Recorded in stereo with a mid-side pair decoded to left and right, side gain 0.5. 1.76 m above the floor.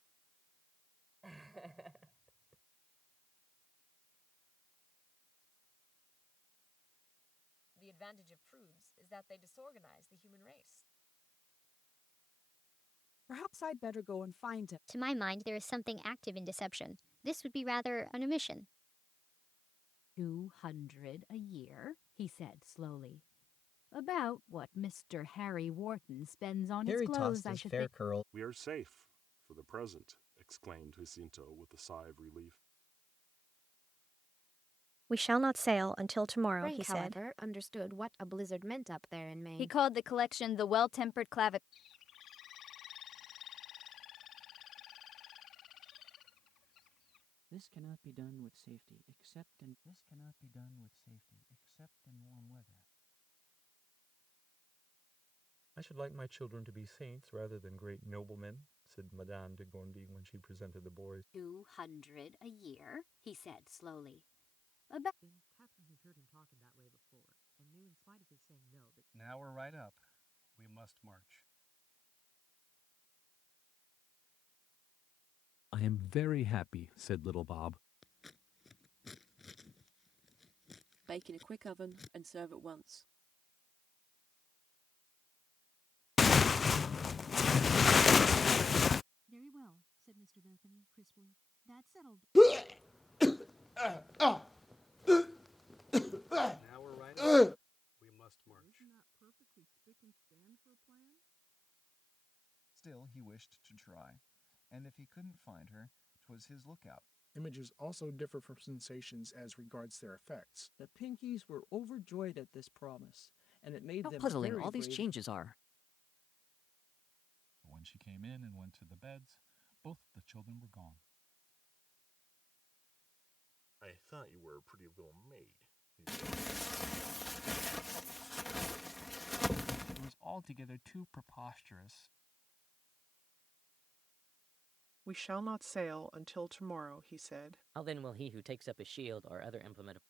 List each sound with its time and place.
1.2 s laughter: 15° right
7.8 s a woman speaking: 15° left
13.3 s a woman speaking: 40° left
14.9 s a woman speaking: straight ahead
20.2 s a woman speaking: 65° left
26.9 s a man speaking: 35° left
28.3 s a man speaking: 50° right
35.1 s a woman speaking: 20° right
36.6 s a woman speaking: 10° right
39.6 s a woman speaking: 55° left
41.7 s a bird: 60° left
47.5 s a man speaking: 65° right
49.9 s a man speaking: 20° left
55.8 s a man speaking: 15° right
61.3 s a woman speaking: 40° left
65.2 s a man speaking: 20° right
69.1 s a man speaking: 10° right
75.7 s a man speaking: 65° left
78.0 s scissors: 25° left
81.1 s a woman speaking: 40° right
86.2 s tearing paper: 35° left
89.3 s a woman speaking: 15° right
92.3 s a shout: 10° left
96.6 s a man speaking: 55° left
98.5 s a woman speaking: 55° right
102.8 s a man speaking: 20° left
107.3 s a man speaking: 5° left
110.8 s a woman speaking: 70° left
114.0 s a man speaking: 50° left
117.6 s a man speaking: 40° right
123.8 s a man speaking: 15° right
126.1 s crumpling: 10° left
130.0 s a man speaking: 15° left
135.1 s a woman speaking: 25° right
137.8 s a man speaking: 45° right